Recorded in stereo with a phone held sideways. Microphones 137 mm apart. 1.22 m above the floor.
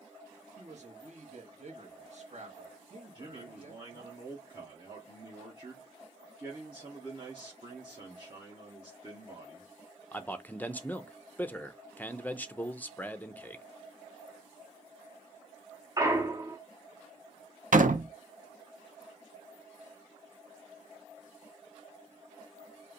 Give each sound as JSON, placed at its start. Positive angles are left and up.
{"t": 0.6, "sound": "a man speaking", "side_deg": -55, "distance_m": 1.7}
{"t": 3.1, "sound": "a man speaking", "side_deg": -35, "distance_m": 1.5}
{"t": 10.1, "sound": "a man speaking", "side_deg": 15, "distance_m": 0.6}
{"t": 16.0, "sound": "a clunk", "side_deg": -25, "distance_m": 0.9}
{"t": 17.7, "sound": "a door slam", "side_deg": -75, "distance_m": 0.6}